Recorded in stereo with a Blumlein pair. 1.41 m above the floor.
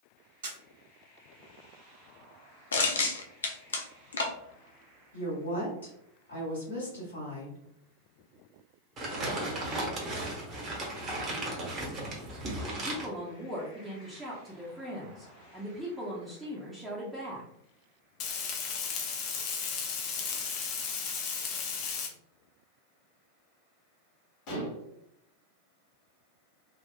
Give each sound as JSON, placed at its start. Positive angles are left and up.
{"t": 0.4, "sound": "a camera shutter", "azimuth_deg": -65, "distance_m": 1.4}
{"t": 2.7, "sound": "crushing", "azimuth_deg": 65, "distance_m": 0.5}
{"t": 5.1, "sound": "a woman speaking", "azimuth_deg": 70, "distance_m": 1.4}
{"t": 9.0, "sound": "crumpling", "azimuth_deg": -30, "distance_m": 1.1}
{"t": 12.8, "sound": "a woman speaking", "azimuth_deg": -10, "distance_m": 0.8}
{"t": 18.2, "sound": "frying", "azimuth_deg": 40, "distance_m": 0.6}
{"t": 24.5, "sound": "dishes clattering", "azimuth_deg": 45, "distance_m": 1.5}